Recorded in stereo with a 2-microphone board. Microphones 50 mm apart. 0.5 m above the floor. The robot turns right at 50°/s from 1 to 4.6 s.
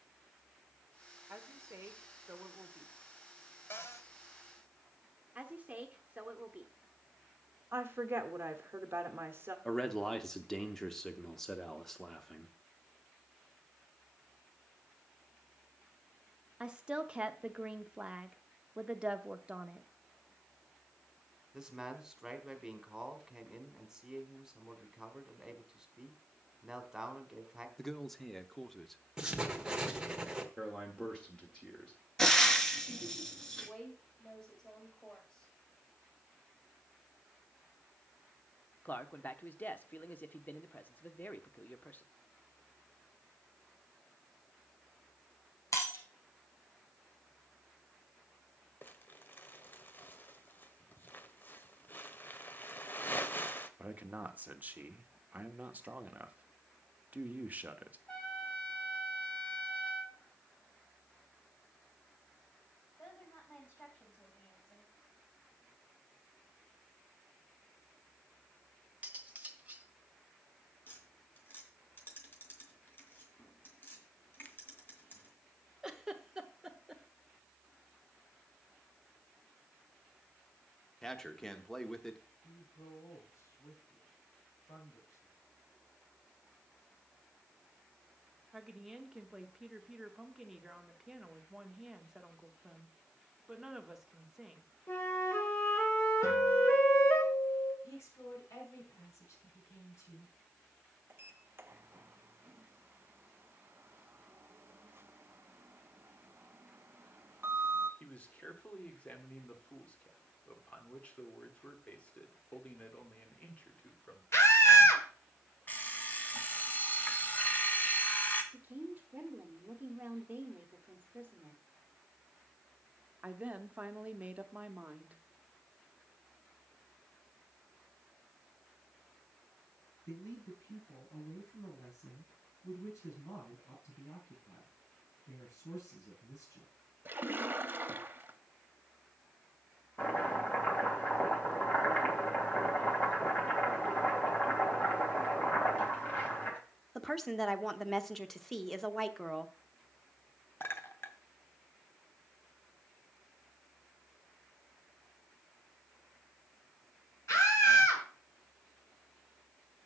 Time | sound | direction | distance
1.3 | a woman speaking | 115° right | 1.6 m
3.7 | a cupboard door | 45° left (ahead or behind) | 0.8 m
5.3 | a woman speaking | 25° right (ahead or behind) | 1.1 m
7.7 | a woman speaking | 50° right (ahead or behind) | 1.2 m
9.7 | a man speaking | 5° left (ahead or behind) | 0.7 m
16.6 | a woman speaking | 20° right (ahead or behind) | 0.7 m
21.5 | a man speaking | 10° right (ahead or behind) | 1.8 m
27.8 | a man speaking | 5° left (ahead or behind) | 0.7 m
29.2 | writing | 15° right (ahead or behind) | 1.2 m
30.6 | a man speaking | 15° left (ahead or behind) | 1.6 m
32.2 | frying | 10° left (ahead or behind) | 1.1 m
33.6 | a woman speaking | 10° left (ahead or behind) | 2.5 m
38.9 | a man speaking | 35° left (ahead or behind) | 0.8 m
45.7 | breaking glass | 80° left | 2.5 m
48.8 | crumpling | 40° left (ahead or behind) | 0.7 m
53.8 | a man speaking | 35° right (ahead or behind) | 0.9 m
58.1 | a trumpet | 20° left (ahead or behind) | 1.6 m
63.0 | a woman speaking | 40° left (ahead or behind) | 4 m
69.0 | cutlery clinking | 30° right (ahead or behind) | 1.3 m
70.9 | tapping | 40° left (ahead or behind) | 2.5 m
74.5 | a finger snap | 30° left (ahead or behind) | 0.7 m
75.8 | a giggle | 10° right (ahead or behind) | 1.1 m
81.0 | a man speaking | 10° left (ahead or behind) | 1.0 m
82.4 | a man speaking | 70° left (ahead or behind) | 3 m
88.5 | a woman speaking | 10° right (ahead or behind) | 1.1 m
94.9 | a flute | 40° left (ahead or behind) | 2.5 m
96.2 | a guitar | 85° left | 3 m
97.8 | a woman speaking | 75° left (ahead or behind) | 6.5 m
101.1 | a sliding door | 50° right (ahead or behind) | 0.6 m
108.0 | a man speaking | 30° left (ahead or behind) | 1.7 m
114.3 | a scream | 60° left (ahead or behind) | 2 m
115.7 | an alarm clock | 35° left (ahead or behind) | 1.4 m
118.5 | a woman speaking | 30° right (ahead or behind) | 1.5 m
123.2 | a woman speaking | 30° right (ahead or behind) | 1.0 m
130.1 | a man speaking | 75° left (ahead or behind) | 6.5 m
137.1 | a splash | 40° right (ahead or behind) | 0.7 m
140.0 | chopping | 35° left (ahead or behind) | 3 m
146.9 | a woman speaking | 5° left (ahead or behind) | 0.9 m
150.6 | a clink | 45° left (ahead or behind) | 1.0 m
157.3 | a scream | 70° left (ahead or behind) | 4.5 m